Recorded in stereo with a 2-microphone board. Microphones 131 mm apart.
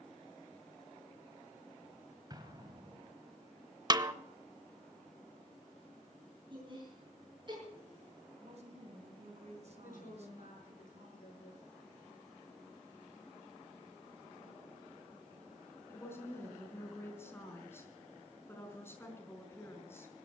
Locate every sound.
2.3 s an explosion: 30° right (ahead or behind), 2.5 m
3.9 s a snare drum: 30° right (ahead or behind), 0.7 m
6.5 s laughter: 35° right (ahead or behind), 5 m
8.3 s a woman speaking: 50° right (ahead or behind), 3 m
9.8 s a woman speaking: 80° left, 7.5 m
15.9 s a woman speaking: 20° left (ahead or behind), 4.5 m